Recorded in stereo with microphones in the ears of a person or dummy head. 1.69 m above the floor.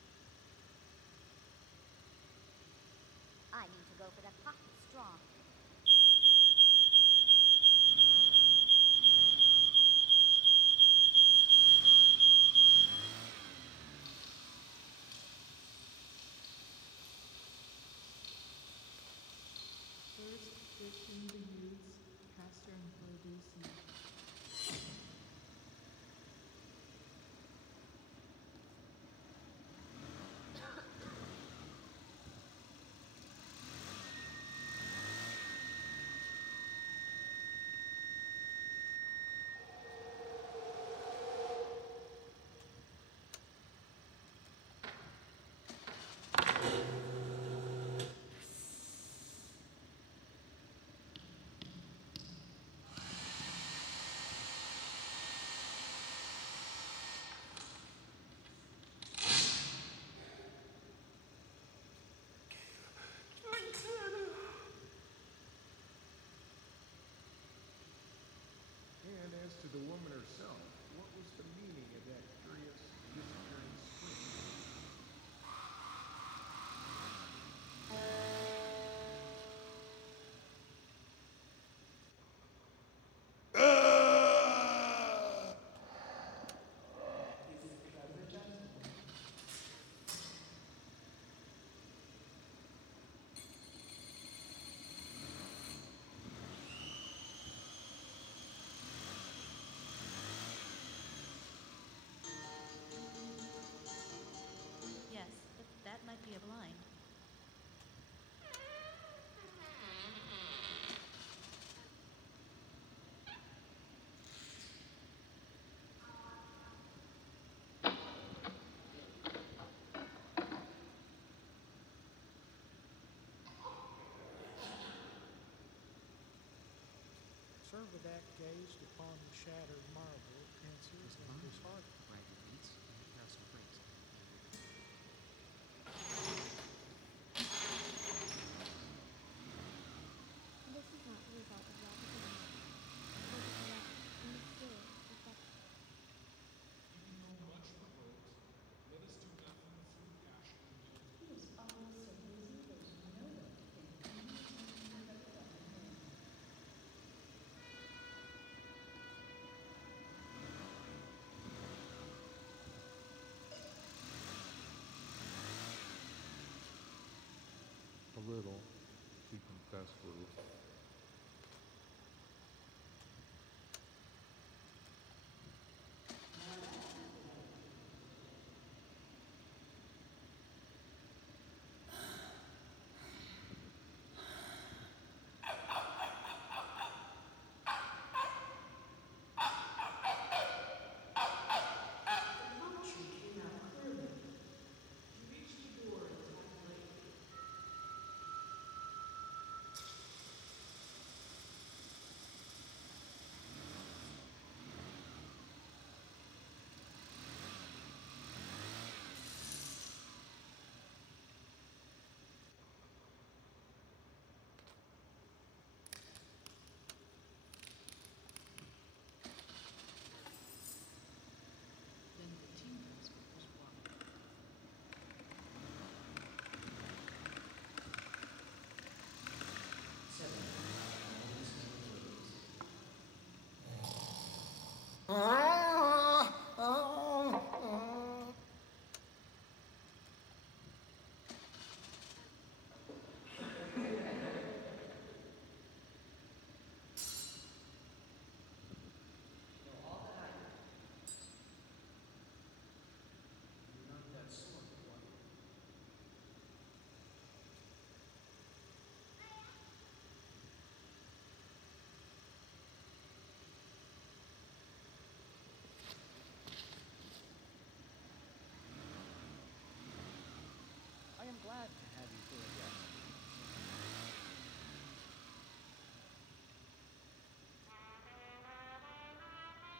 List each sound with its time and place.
3.5 s a woman speaking: 20° right (ahead or behind), 0.6 m
5.9 s a fire alarm: 35° right (ahead or behind), 0.6 m
14.0 s frying: 20° left (ahead or behind), 6 m
20.2 s a woman speaking: 65° left (ahead or behind), 1.0 m
24.5 s a thud: 30° left (ahead or behind), 1.4 m
30.5 s a cough: 5° right (ahead or behind), 2.5 m
34.0 s a flute: 40° right (ahead or behind), 6.5 m
39.5 s a whoosh: 70° right (ahead or behind), 7 m
44.8 s a gunshot: 25° right (ahead or behind), 1.1 m
46.3 s a drill: 35° right (ahead or behind), 0.6 m
48.3 s a hiss: 5° right (ahead or behind), 0.9 m
51.1 s tapping: 5° right (ahead or behind), 2.5 m
52.8 s a hair dryer: 65° right (ahead or behind), 8.5 m
57.3 s tearing paper: 10° right (ahead or behind), 3.5 m
60.1 s a cough: 85° right, 6 m
62.5 s a sneeze: 15° right (ahead or behind), 1.3 m
69.0 s a man speaking: 60° right (ahead or behind), 0.8 m
73.8 s snoring: 65° right (ahead or behind), 1.4 m
75.4 s an alarm: 60° right (ahead or behind), 4.5 m
77.9 s a guitar: 25° right (ahead or behind), 5 m
83.5 s a shout: 35° left (ahead or behind), 0.9 m
85.8 s breathing: 30° right (ahead or behind), 1.5 m
87.5 s a woman speaking: 10° right (ahead or behind), 4.5 m
89.4 s tape being pulled: 50° right (ahead or behind), 4.5 m
93.4 s a dropped coin: 25° left (ahead or behind), 1.0 m
96.5 s a blender: 40° right (ahead or behind), 3 m
102.2 s a guitar: 30° left (ahead or behind), 3 m
105.1 s a woman speaking: 5° left (ahead or behind), 1.1 m
108.4 s a squeak: 35° right (ahead or behind), 1.1 m
114.2 s a squeak: 70° left (ahead or behind), 7 m
116.0 s a sliding door: 80° right, 3.5 m
117.8 s a door slam: 20° left (ahead or behind), 0.8 m
123.5 s a zipper: 30° right (ahead or behind), 5.5 m
127.6 s a man speaking: 70° left (ahead or behind), 0.6 m
131.0 s a man speaking: 80° right, 1.0 m
134.5 s a guitar: 65° left (ahead or behind), 7.5 m
135.9 s dishes clattering: centre (ahead or behind), 1.4 m
140.7 s a woman speaking: 35° right (ahead or behind), 0.6 m
146.9 s a man speaking: 55° right (ahead or behind), 2.5 m
151.2 s a woman speaking: 15° right (ahead or behind), 4.5 m
157.6 s a trumpet: 5° left (ahead or behind), 4.5 m
163.5 s a cowbell: 15° left (ahead or behind), 5.5 m
168.2 s a man speaking: 20° right (ahead or behind), 0.6 m
170.4 s a whoosh: 35° right (ahead or behind), 1.4 m
176.3 s a woman speaking: 5° right (ahead or behind), 6 m
181.9 s a gasp: 35° right (ahead or behind), 2 m
185.4 s a dog barking: 5° left (ahead or behind), 3 m
192.4 s a woman speaking: 45° left (ahead or behind), 5 m
195.1 s a woman speaking: 80° right, 4.5 m
197.3 s a flute: 60° right (ahead or behind), 5.5 m
199.7 s a dropped coin: 60° right (ahead or behind), 8 m
209.2 s a rattle: 20° left (ahead or behind), 2.5 m
215.9 s a crack: 60° right (ahead or behind), 1.8 m
220.1 s keys jangling: 20° left (ahead or behind), 1.9 m
222.2 s a woman speaking: 60° left (ahead or behind), 1.8 m
223.8 s typing on a keyboard: 40° left (ahead or behind), 1.4 m
230.1 s a man speaking: 60° right (ahead or behind), 6.5 m
232.6 s snoring: 65° right (ahead or behind), 1.2 m
235.1 s crying: 20° left (ahead or behind), 0.6 m
237.3 s tapping: 10° right (ahead or behind), 0.9 m
242.7 s laughter: 10° left (ahead or behind), 3.5 m
247.0 s breaking glass: 75° right (ahead or behind), 7.5 m
249.6 s a man speaking: 35° right (ahead or behind), 7 m
251.1 s tapping: 70° right (ahead or behind), 6 m
253.7 s a man speaking: 35° left (ahead or behind), 4 m
259.2 s a child speaking: 35° left (ahead or behind), 0.9 m
265.6 s scissors: 40° right (ahead or behind), 1.4 m
271.2 s a man speaking: 10° right (ahead or behind), 0.7 m
277.7 s a trumpet: 15° right (ahead or behind), 2.5 m